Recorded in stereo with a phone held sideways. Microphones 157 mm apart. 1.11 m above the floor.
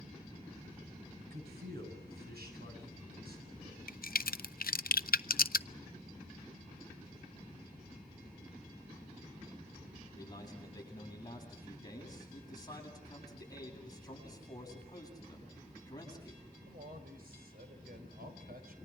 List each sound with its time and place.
1.2 s a man speaking: 85° right, 7.5 m
3.9 s a crack: 70° left (ahead or behind), 0.6 m
10.1 s a man speaking: 25° left (ahead or behind), 9 m
16.7 s a man speaking: 75° right (ahead or behind), 5 m